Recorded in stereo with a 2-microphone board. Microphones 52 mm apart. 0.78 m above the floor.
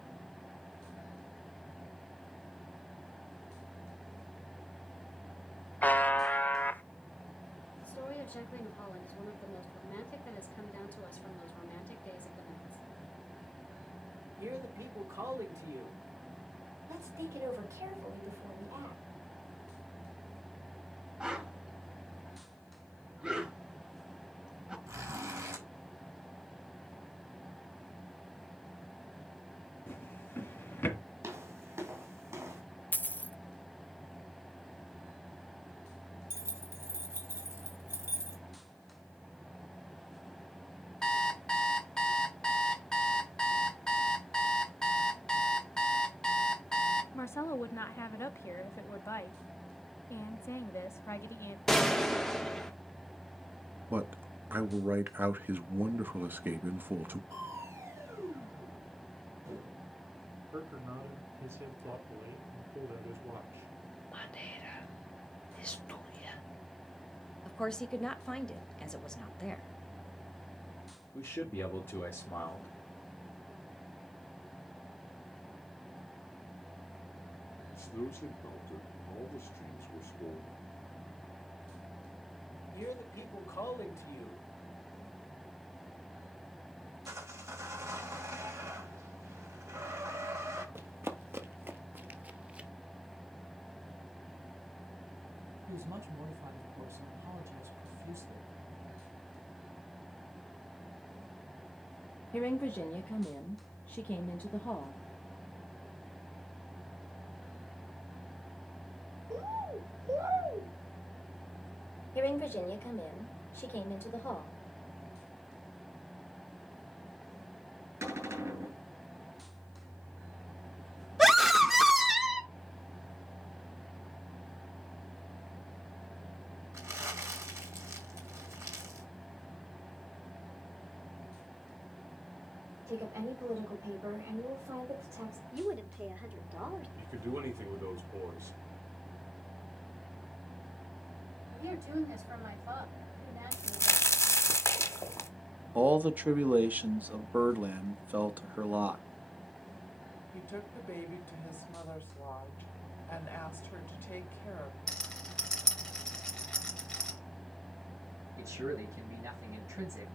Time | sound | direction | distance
5.8 | a buzzer | 35° left (ahead or behind) | 0.6 m
7.8 | a woman speaking | 30° left (ahead or behind) | 2.5 m
14.4 | a man speaking | 80° right | 3.5 m
16.9 | a woman speaking | 80° right | 5.5 m
21.2 | a whoosh | 15° right (ahead or behind) | 1.5 m
24.9 | a zipper | 80° right | 4.5 m
29.9 | a drawer | 45° left (ahead or behind) | 2 m
31.2 | footsteps | 60° right (ahead or behind) | 2.5 m
32.9 | a dropped coin | 35° left (ahead or behind) | 0.5 m
36.3 | keys jangling | 60° right (ahead or behind) | 3 m
41.0 | an alarm clock | 15° left (ahead or behind) | 1.0 m
47.1 | a woman speaking | 60° left (ahead or behind) | 0.8 m
51.7 | a gunshot | 5° left (ahead or behind) | 1.4 m
53.9 | a man speaking | 40° right (ahead or behind) | 0.9 m
57.3 | crushing | 85° right | 3.5 m
60.5 | a man speaking | 60° right (ahead or behind) | 3 m
64.1 | whispering | 20° left (ahead or behind) | 1.1 m
67.5 | a woman speaking | 15° left (ahead or behind) | 1.1 m
71.1 | a man speaking | 45° left (ahead or behind) | 1.8 m
77.7 | a man speaking | 55° left (ahead or behind) | 1.5 m
82.7 | a man speaking | 65° left (ahead or behind) | 3 m
87.1 | sawing | 80° right | 4 m
90.8 | running footsteps | 50° right (ahead or behind) | 1.4 m
95.7 | a woman speaking | 70° right (ahead or behind) | 4.5 m
102.3 | a woman speaking | 30° left (ahead or behind) | 1.2 m
109.3 | a bird | 80° right | 1.6 m
112.2 | a woman speaking | 50° left (ahead or behind) | 3 m
118.0 | a cupboard door | 70° right (ahead or behind) | 5 m
121.2 | a scream | 5° right (ahead or behind) | 0.6 m
126.7 | crumpling | 65° right (ahead or behind) | 3.5 m
132.9 | a woman speaking | 80° right | 3.5 m
135.5 | a woman speaking | 25° right (ahead or behind) | 2 m
137.0 | a man speaking | 75° right (ahead or behind) | 3 m
141.5 | a woman speaking | 75° right (ahead or behind) | 4 m
143.5 | a crack | 60° left (ahead or behind) | 1.0 m
145.8 | a man speaking | 35° right (ahead or behind) | 0.7 m
150.3 | a woman speaking | 40° left (ahead or behind) | 3 m
154.9 | a rattle | 15° left (ahead or behind) | 2.5 m
158.4 | a man speaking | 75° right (ahead or behind) | 5 m